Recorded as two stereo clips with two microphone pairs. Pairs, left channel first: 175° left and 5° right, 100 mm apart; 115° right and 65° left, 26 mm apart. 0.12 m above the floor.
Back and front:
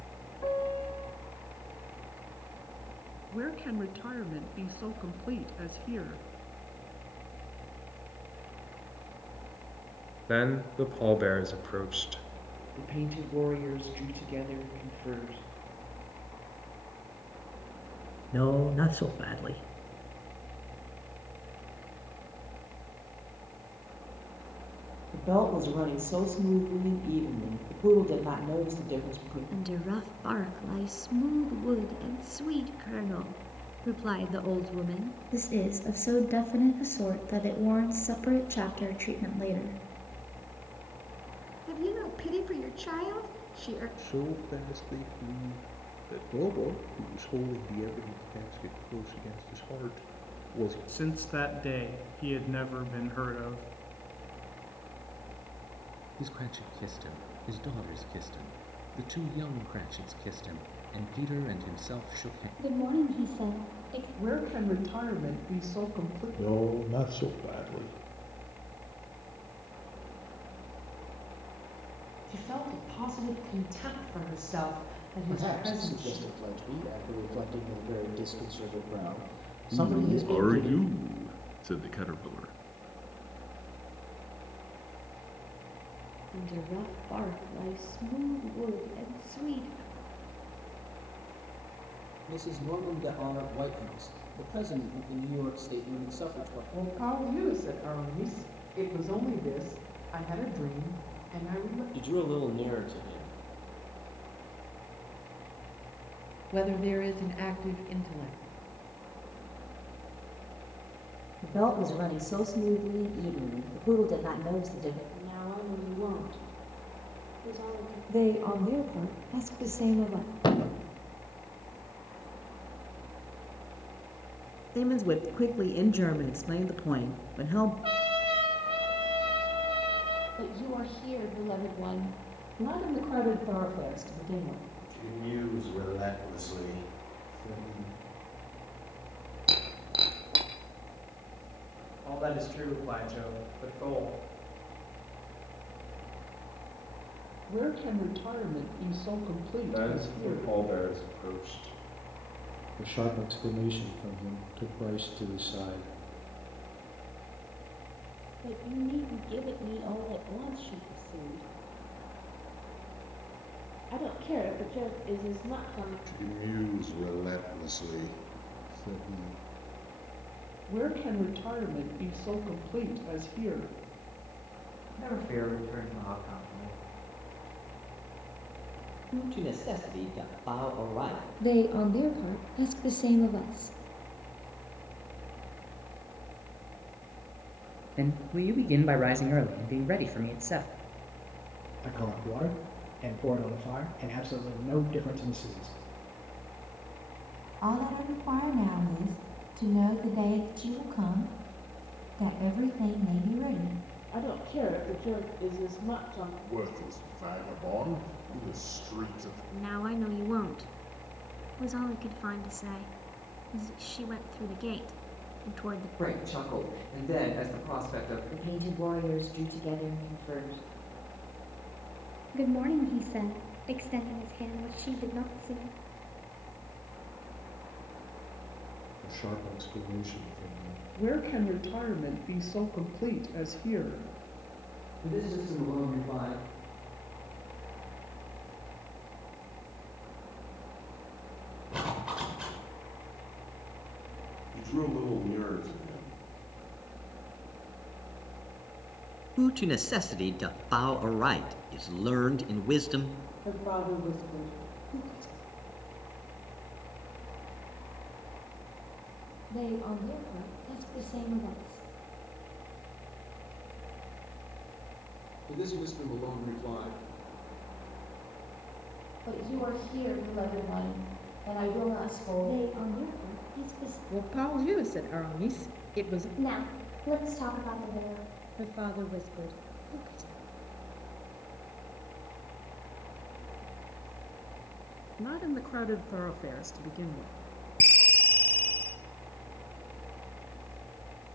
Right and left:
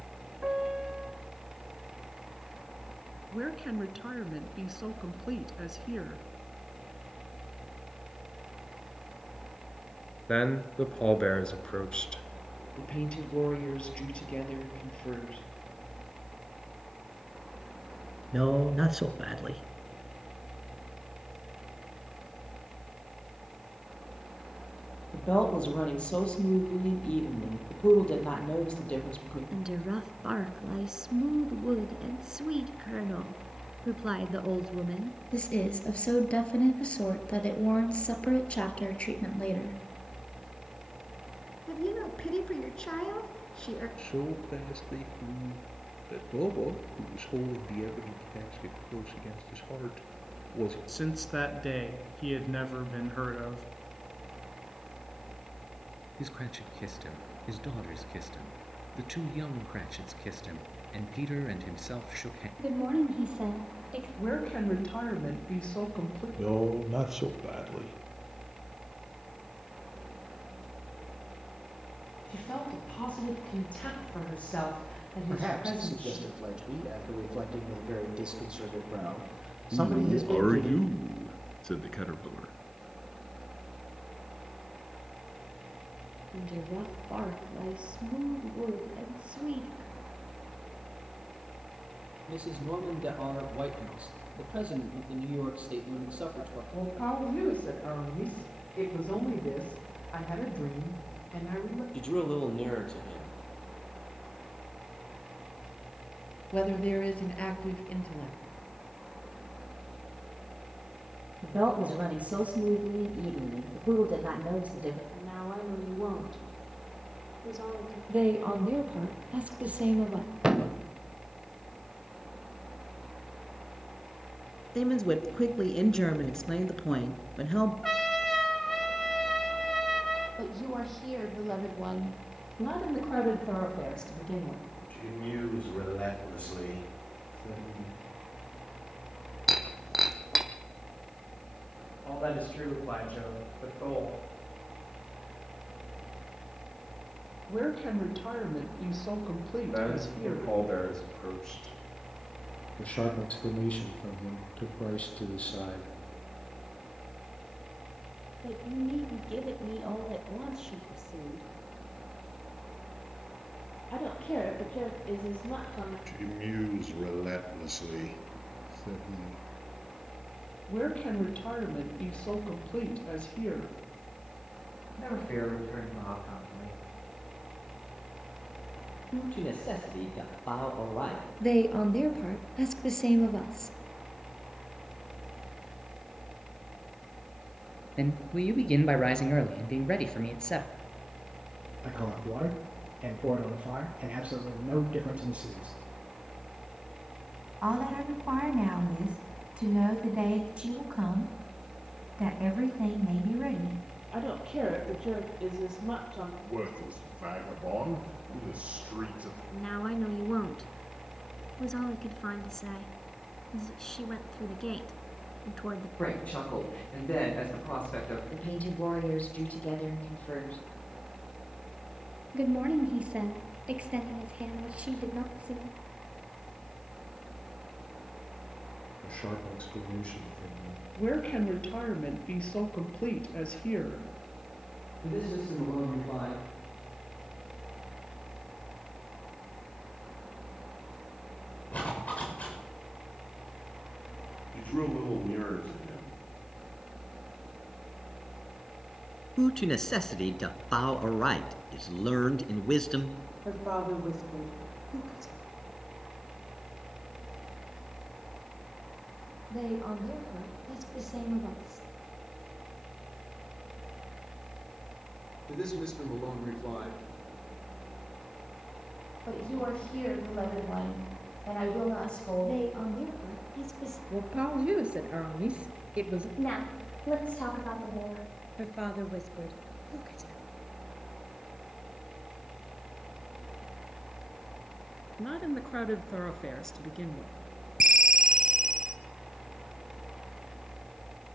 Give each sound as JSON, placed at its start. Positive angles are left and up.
{"t": 0.4, "sound": "a piano", "azimuth_deg": 125, "distance_m": 5.0}
{"t": 3.3, "sound": "a woman speaking", "azimuth_deg": 20, "distance_m": 1.2}
{"t": 10.3, "sound": "a man speaking", "azimuth_deg": -90, "distance_m": 1.5}
{"t": 12.8, "sound": "a woman speaking", "azimuth_deg": -75, "distance_m": 2.5}
{"t": 18.3, "sound": "a man speaking", "azimuth_deg": 130, "distance_m": 1.5}
{"t": 25.1, "sound": "a woman speaking", "azimuth_deg": -75, "distance_m": 4.0}
{"t": 29.5, "sound": "a woman speaking", "azimuth_deg": 75, "distance_m": 1.3}
{"t": 35.3, "sound": "a woman speaking", "azimuth_deg": -125, "distance_m": 2.0}
{"t": 41.7, "sound": "a woman speaking", "azimuth_deg": -100, "distance_m": 1.6}
{"t": 44.0, "sound": "a man speaking", "azimuth_deg": -145, "distance_m": 1.8}
{"t": 50.9, "sound": "a man speaking", "azimuth_deg": 165, "distance_m": 1.6}
{"t": 56.2, "sound": "a man speaking", "azimuth_deg": -5, "distance_m": 1.6}
{"t": 62.6, "sound": "a woman speaking", "azimuth_deg": 25, "distance_m": 4.5}
{"t": 64.2, "sound": "a woman speaking", "azimuth_deg": -65, "distance_m": 4.5}
{"t": 66.4, "sound": "a man speaking", "azimuth_deg": 140, "distance_m": 3.0}
{"t": 72.3, "sound": "a woman speaking", "azimuth_deg": -90, "distance_m": 7.0}
{"t": 75.3, "sound": "a man speaking", "azimuth_deg": 20, "distance_m": 5.0}
{"t": 79.7, "sound": "a man speaking", "azimuth_deg": -115, "distance_m": 1.3}
{"t": 86.3, "sound": "a woman speaking", "azimuth_deg": 95, "distance_m": 2.5}
{"t": 92.3, "sound": "a man speaking", "azimuth_deg": 45, "distance_m": 4.0}
{"t": 96.7, "sound": "a woman speaking", "azimuth_deg": -90, "distance_m": 6.0}
{"t": 101.9, "sound": "a man speaking", "azimuth_deg": -160, "distance_m": 3.0}
{"t": 106.5, "sound": "a woman speaking", "azimuth_deg": -115, "distance_m": 2.5}
{"t": 111.4, "sound": "a woman speaking", "azimuth_deg": 85, "distance_m": 5.0}
{"t": 115.1, "sound": "a woman speaking", "azimuth_deg": -10, "distance_m": 4.5}
{"t": 118.1, "sound": "a woman speaking", "azimuth_deg": 55, "distance_m": 3.5}
{"t": 120.4, "sound": "a thud", "azimuth_deg": 130, "distance_m": 2.5}
{"t": 124.8, "sound": "a woman speaking", "azimuth_deg": -150, "distance_m": 1.6}
{"t": 127.8, "sound": "a trumpet", "azimuth_deg": -30, "distance_m": 3.0}
{"t": 130.4, "sound": "a woman speaking", "azimuth_deg": 165, "distance_m": 4.5}
{"t": 132.6, "sound": "a woman speaking", "azimuth_deg": -60, "distance_m": 5.0}
{"t": 134.9, "sound": "a man speaking", "azimuth_deg": -140, "distance_m": 10.0}
{"t": 139.5, "sound": "breaking glass", "azimuth_deg": -20, "distance_m": 1.6}
{"t": 142.1, "sound": "a man speaking", "azimuth_deg": -105, "distance_m": 8.5}
{"t": 147.5, "sound": "a woman speaking", "azimuth_deg": -25, "distance_m": 4.0}
{"t": 149.7, "sound": "a man speaking", "azimuth_deg": -170, "distance_m": 5.5}
{"t": 152.8, "sound": "a man speaking", "azimuth_deg": -80, "distance_m": 3.5}
{"t": 158.4, "sound": "a woman speaking", "azimuth_deg": 5, "distance_m": 4.0}
{"t": 163.9, "sound": "a woman speaking", "azimuth_deg": -110, "distance_m": 3.0}
{"t": 166.1, "sound": "a man speaking", "azimuth_deg": 145, "distance_m": 2.5}
{"t": 170.7, "sound": "a woman speaking", "azimuth_deg": -80, "distance_m": 4.5}
{"t": 175.0, "sound": "a man speaking", "azimuth_deg": -125, "distance_m": 9.5}
{"t": 179.1, "sound": "a man speaking", "azimuth_deg": -90, "distance_m": 3.0}
{"t": 181.4, "sound": "a woman speaking", "azimuth_deg": 180, "distance_m": 2.0}
{"t": 188.0, "sound": "a man speaking", "azimuth_deg": -60, "distance_m": 1.8}
{"t": 191.8, "sound": "a man speaking", "azimuth_deg": 95, "distance_m": 2.5}
{"t": 197.6, "sound": "a woman speaking", "azimuth_deg": 30, "distance_m": 6.0}
{"t": 204.1, "sound": "a woman speaking", "azimuth_deg": 130, "distance_m": 3.0}
{"t": 206.4, "sound": "a man speaking", "azimuth_deg": 40, "distance_m": 5.0}
{"t": 209.5, "sound": "a woman speaking", "azimuth_deg": -100, "distance_m": 1.2}
{"t": 216.0, "sound": "a woman speaking", "azimuth_deg": -135, "distance_m": 9.5}
{"t": 218.3, "sound": "a woman speaking", "azimuth_deg": -120, "distance_m": 4.0}
{"t": 222.3, "sound": "a woman speaking", "azimuth_deg": 60, "distance_m": 2.5}
{"t": 229.0, "sound": "a man speaking", "azimuth_deg": -145, "distance_m": 6.0}
{"t": 231.0, "sound": "a woman speaking", "azimuth_deg": -140, "distance_m": 3.0}
{"t": 235.0, "sound": "a man speaking", "azimuth_deg": -115, "distance_m": 9.0}
{"t": 241.7, "sound": "a zipper", "azimuth_deg": -90, "distance_m": 9.0}
{"t": 244.5, "sound": "a man speaking", "azimuth_deg": -135, "distance_m": 9.0}
{"t": 249.4, "sound": "a man speaking", "azimuth_deg": -85, "distance_m": 1.1}
{"t": 253.4, "sound": "a woman speaking", "azimuth_deg": 145, "distance_m": 4.5}
{"t": 259.5, "sound": "a woman speaking", "azimuth_deg": 150, "distance_m": 4.5}
{"t": 265.5, "sound": "a man speaking", "azimuth_deg": -170, "distance_m": 5.5}
{"t": 269.3, "sound": "a woman speaking", "azimuth_deg": -155, "distance_m": 8.0}
{"t": 272.4, "sound": "a woman speaking", "azimuth_deg": -35, "distance_m": 3.0}
{"t": 274.1, "sound": "a woman speaking", "azimuth_deg": 80, "distance_m": 2.5}
{"t": 276.4, "sound": "a woman speaking", "azimuth_deg": -140, "distance_m": 9.5}
{"t": 278.6, "sound": "a woman speaking", "azimuth_deg": -25, "distance_m": 1.6}
{"t": 285.2, "sound": "a woman speaking", "azimuth_deg": -170, "distance_m": 1.2}
{"t": 287.8, "sound": "a ringtone", "azimuth_deg": 110, "distance_m": 0.9}